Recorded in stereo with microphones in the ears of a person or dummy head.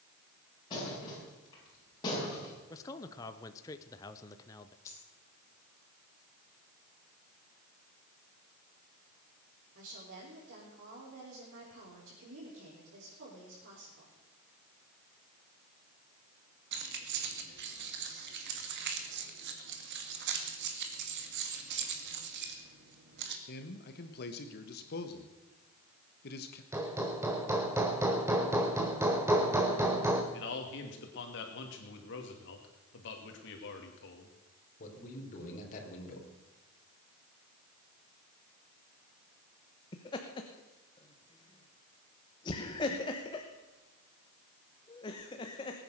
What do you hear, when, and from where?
0.7 s a thud: 20° left (ahead or behind), 7 m
2.7 s a man speaking: 15° left (ahead or behind), 0.7 m
4.8 s a dropped coin: 20° left (ahead or behind), 2 m
9.8 s a woman speaking: 65° right (ahead or behind), 5 m
16.7 s keys jangling: 60° right (ahead or behind), 1.7 m
23.5 s a man speaking: 50° left (ahead or behind), 1.5 m
26.7 s hammering: 10° right (ahead or behind), 1.3 m
30.3 s a man speaking: 60° left (ahead or behind), 2.5 m
34.8 s a man speaking: 45° left (ahead or behind), 3.5 m
39.9 s laughter: 25° left (ahead or behind), 1.2 m